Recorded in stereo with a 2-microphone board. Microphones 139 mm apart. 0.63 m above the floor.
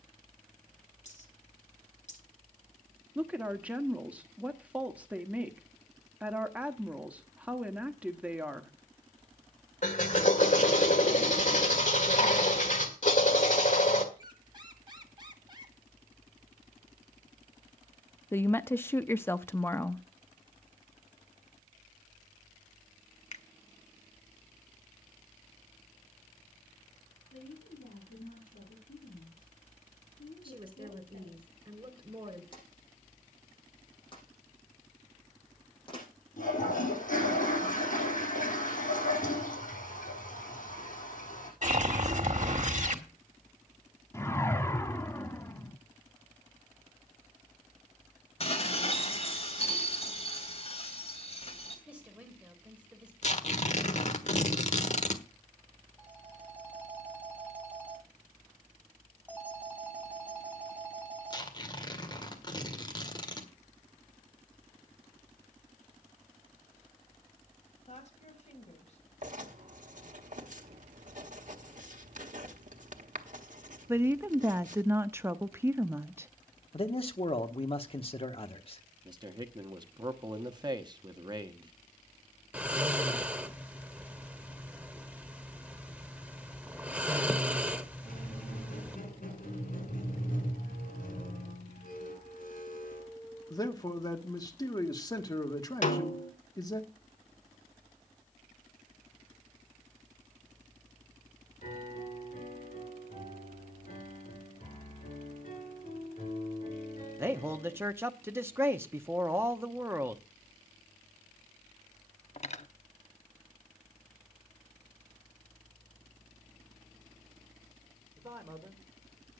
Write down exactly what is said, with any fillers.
Look at our generals, what faults they make. At our admirals, how inactive they are. So you meant to shoot yourself tomorrow. She was ill at ease and looked more than... Mister Wingfield thinks the visit... Clasp your fingers. But even that did not trouble Peter much. But in this world we must consider others. Mister Hickman was purple in the face with rage. Therefore, that mysterious center of attraction is that... They hold the church up to disgrace before all the world. Goodbye, Mother.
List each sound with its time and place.
1.1 s a dropped coin: 50° left (ahead or behind), 8.5 m
3.1 s a woman speaking: 10° right (ahead or behind), 1.1 m
9.8 s a drill: 60° left (ahead or behind), 1.9 m
14.1 s a squeak: 30° right (ahead or behind), 1.7 m
18.3 s a woman speaking: 15° left (ahead or behind), 0.5 m
23.3 s a finger snap: 50° left (ahead or behind), 1.2 m
27.3 s a woman speaking: 60° left (ahead or behind), 6.5 m
30.4 s a woman speaking: 35° right (ahead or behind), 3.5 m
32.5 s a drawer: 35° left (ahead or behind), 7.5 m
36.4 s a toilet flushing: 65° left (ahead or behind), 6.5 m
41.6 s a whoosh: 60° right (ahead or behind), 1.6 m
44.1 s a whoosh: 20° left (ahead or behind), 0.7 m
48.4 s dishes clattering: 45° left (ahead or behind), 2.5 m
51.9 s a woman speaking: 10° right (ahead or behind), 3 m
53.2 s tearing paper: 55° left (ahead or behind), 1.2 m
56.0 s a phone ringing: 10° right (ahead or behind), 3 m
61.3 s tearing paper: 30° left (ahead or behind), 2.0 m
67.8 s a woman speaking: 50° left (ahead or behind), 3.5 m
69.2 s writing: 60° right (ahead or behind), 1.3 m
73.9 s a woman speaking: 15° right (ahead or behind), 0.6 m
76.7 s a man speaking: 40° left (ahead or behind), 1.0 m
79.0 s a man speaking: 30° right (ahead or behind), 0.9 m
82.5 s snoring: 10° right (ahead or behind), 0.9 m
88.0 s a squeak: 75° left (ahead or behind), 5 m
93.5 s a man speaking: 25° left (ahead or behind), 1.4 m
95.8 s a snare drum: 60° left (ahead or behind), 1.3 m
101.6 s a piano: 55° left (ahead or behind), 8.5 m
107.2 s a man speaking: 15° right (ahead or behind), 0.8 m
112.4 s cutlery clinking: 50° left (ahead or behind), 0.5 m
118.2 s a man speaking: 20° right (ahead or behind), 2.5 m